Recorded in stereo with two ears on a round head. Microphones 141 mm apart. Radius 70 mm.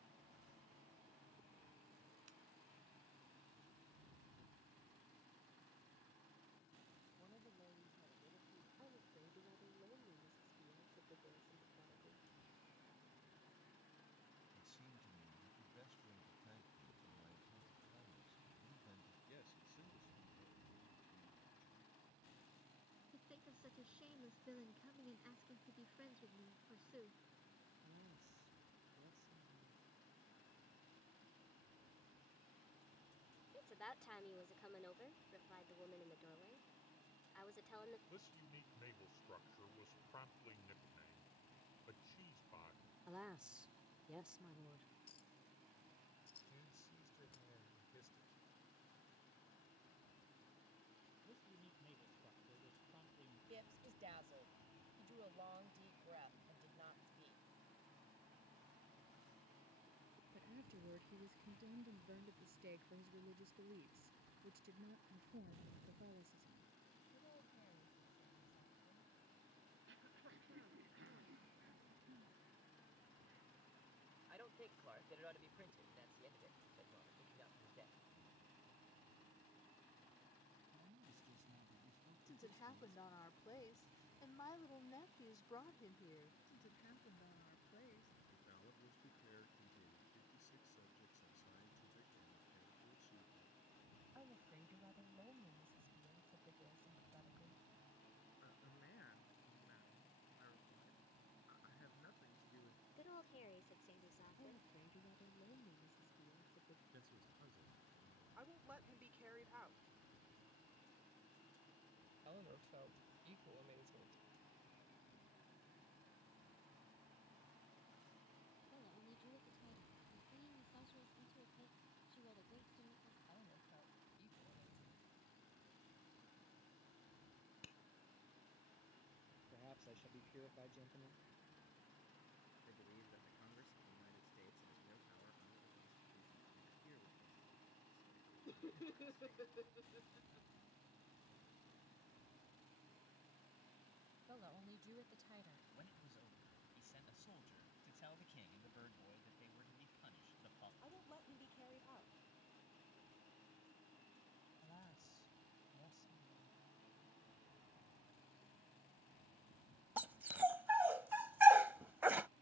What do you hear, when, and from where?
2.3 s a ringtone: 50° right (ahead or behind)
7.2 s a woman speaking: 5° left (ahead or behind)
8.8 s a woman speaking: 20° right (ahead or behind)
14.5 s a man speaking: 5° right (ahead or behind)
19.3 s a man speaking: 60° left (ahead or behind)
23.1 s a woman speaking: 5° right (ahead or behind)
27.8 s a woman speaking: 75° right (ahead or behind)
33.5 s a woman speaking: 5° left (ahead or behind)
38.1 s a man speaking: 25° left (ahead or behind)
43.1 s a woman speaking: 5° right (ahead or behind)
45.1 s a clink: 35° left (ahead or behind)
46.5 s a man speaking: 20° left (ahead or behind)
51.2 s a man speaking: centre (ahead or behind)
53.5 s a woman speaking: 40° right (ahead or behind)
60.3 s a woman speaking: 70° right (ahead or behind)
67.1 s a woman speaking: 50° left (ahead or behind)
69.7 s throat clearing: 80° right
74.3 s a man speaking: 10° right (ahead or behind)
80.7 s a man speaking: 50° right (ahead or behind)
82.3 s a woman speaking: 20° left (ahead or behind)
86.5 s a woman speaking: 50° left (ahead or behind)
88.3 s a man speaking: 50° left (ahead or behind)
94.2 s a woman speaking: 15° right (ahead or behind)
98.4 s a man speaking: 75° left (ahead or behind)
103.0 s a woman speaking: 40° left (ahead or behind)
104.4 s a woman speaking: 40° left (ahead or behind)
106.9 s a man speaking: 65° right (ahead or behind)
108.4 s a woman speaking: 10° right (ahead or behind)
112.2 s a woman speaking: 45° right (ahead or behind)
118.7 s a woman speaking: 30° left (ahead or behind)
123.3 s a woman speaking: 35° left (ahead or behind)
127.6 s a clap: 45° left (ahead or behind)
129.5 s a man speaking: 5° right (ahead or behind)
132.7 s a man speaking: 75° left (ahead or behind)
138.4 s laughter: 20° left (ahead or behind)
144.3 s a woman speaking: 25° right (ahead or behind)
145.7 s a man speaking: 45° left (ahead or behind)
150.8 s a woman speaking: 15° left (ahead or behind)
154.6 s a woman speaking: 25° left (ahead or behind)
160.0 s a dog barking: 10° right (ahead or behind)